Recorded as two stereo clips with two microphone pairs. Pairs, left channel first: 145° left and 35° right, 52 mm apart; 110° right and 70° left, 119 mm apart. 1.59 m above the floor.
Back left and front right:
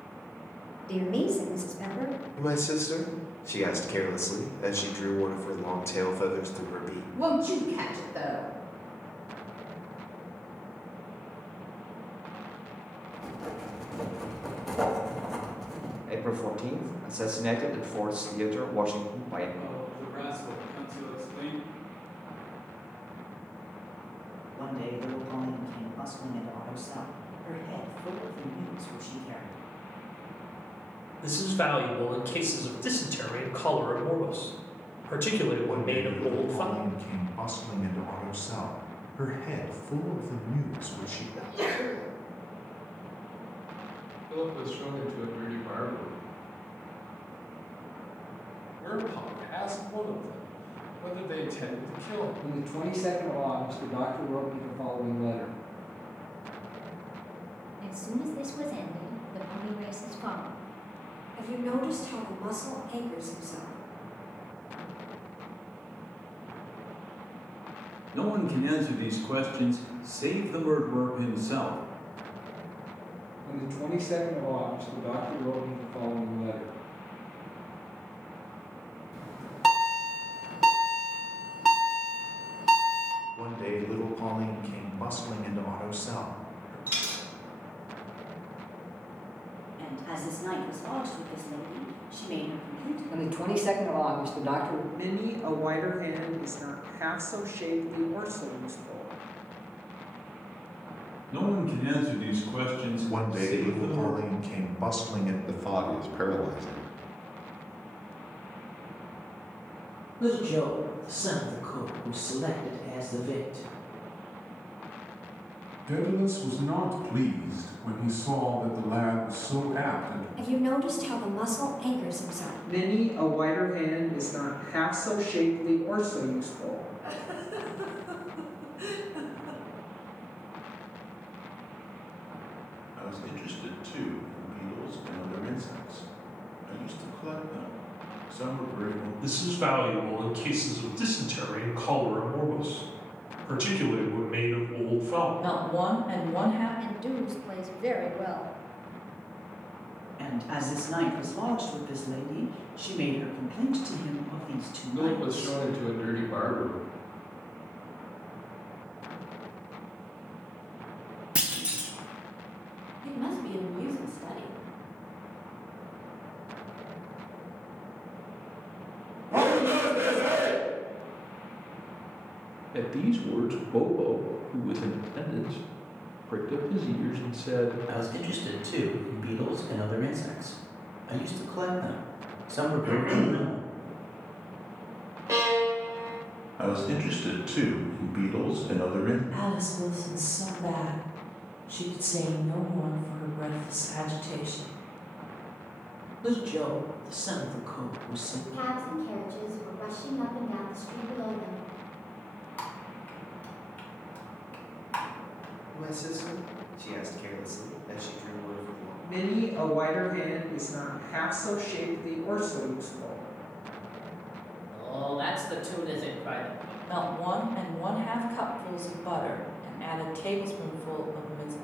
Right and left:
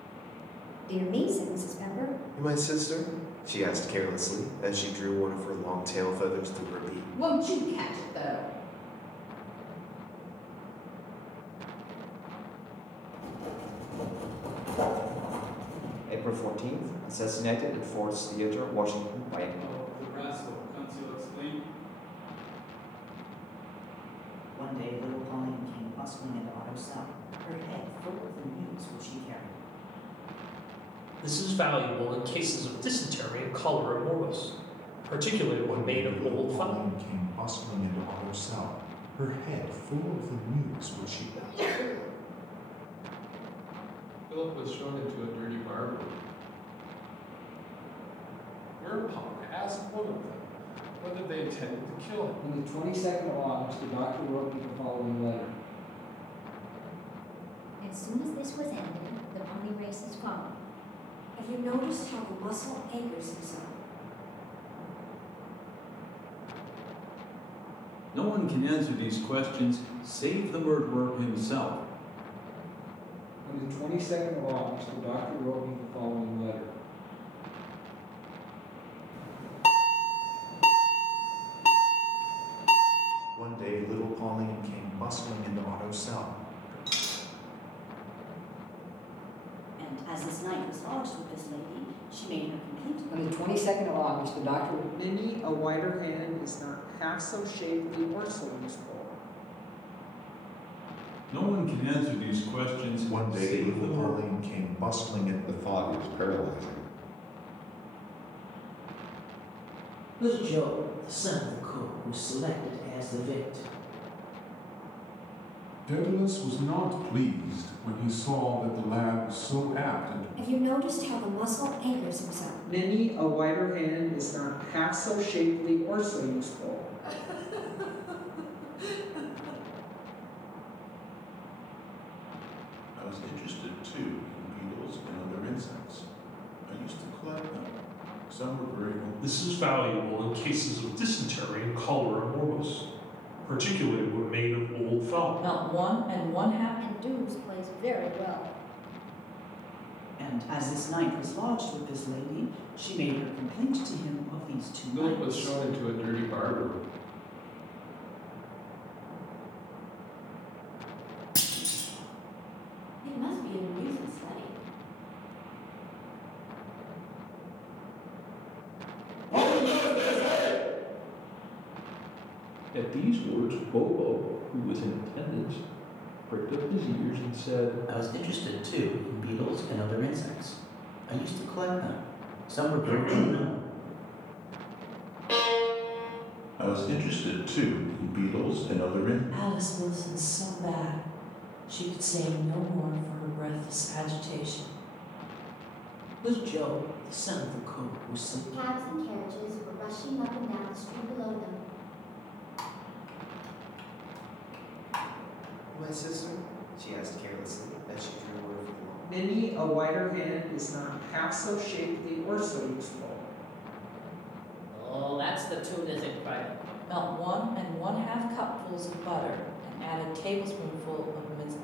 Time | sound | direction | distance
0.9 | a woman speaking | 145° right | 0.8 m
2.4 | a man speaking | straight behind | 0.6 m
7.2 | a woman speaking | 85° right | 1.1 m
13.1 | writing | 125° right | 0.6 m
16.1 | a man speaking | 105° right | 0.7 m
19.6 | a man speaking | 140° right | 1.0 m
24.6 | a man speaking | 150° right | 1.9 m
31.2 | a man speaking | 170° right | 0.9 m
35.6 | a man speaking | 95° left | 0.7 m
41.4 | a sneeze | 125° right | 1.6 m
44.3 | a man speaking | 140° right | 1.7 m
48.8 | a man speaking | 170° left | 0.9 m
52.4 | a man speaking | 135° right | 0.5 m
57.8 | a woman speaking | 105° right | 0.9 m
61.4 | a woman speaking | 125° right | 1.9 m
68.1 | a man speaking | 50° right | 0.8 m
73.5 | a man speaking | 150° right | 1.8 m
79.1 | a bell | 130° right | 1.0 m
83.4 | a man speaking | 170° right | 0.7 m
86.9 | a dropped coin | 25° right | 1.3 m
89.8 | a woman speaking | 150° right | 2 m
93.1 | a man speaking | 105° right | 1.0 m
94.9 | a woman speaking | 60° right | 0.5 m
101.3 | a man speaking | 95° right | 1.6 m
103.1 | a man speaking | 130° right | 0.8 m
105.5 | a man speaking | 125° right | 0.7 m
110.2 | a woman speaking | 165° right | 1.7 m
115.9 | a man speaking | 70° right | 1.4 m
120.4 | a woman speaking | 55° left | 0.6 m
122.6 | a woman speaking | 155° right | 1.7 m
127.0 | a giggle | 60° right | 0.7 m
133.0 | a man speaking | 145° right | 1.5 m
139.2 | a man speaking | 105° right | 1.9 m
145.4 | a woman speaking | 150° right | 1.8 m
146.8 | a woman speaking | 115° right | 0.6 m
150.2 | a woman speaking | 110° right | 2.0 m
154.9 | a man speaking | 150° right | 1.8 m
161.3 | a clunk | 85° right | 0.6 m
163.0 | a woman speaking | 130° right | 1.4 m
169.3 | a shout | 75° right | 0.7 m
172.7 | a man speaking | 115° right | 0.6 m
177.9 | a man speaking | 50° right | 1.0 m
182.8 | a cough | 90° right | 1.1 m
185.3 | a violin | 35° right | 0.7 m
186.6 | a man speaking | 110° right | 0.6 m
189.3 | a woman speaking | 165° right | 1.3 m
196.2 | a woman speaking | 110° right | 1.2 m
198.5 | a woman speaking | 170° right | 1.0 m
202.6 | typing on a keyboard | 170° right | 0.9 m
205.7 | a man speaking | 160° right | 1.1 m
209.0 | a woman speaking | 170° right | 1.4 m
214.7 | a man speaking | 130° right | 1.7 m
216.9 | a woman speaking | 170° right | 0.9 m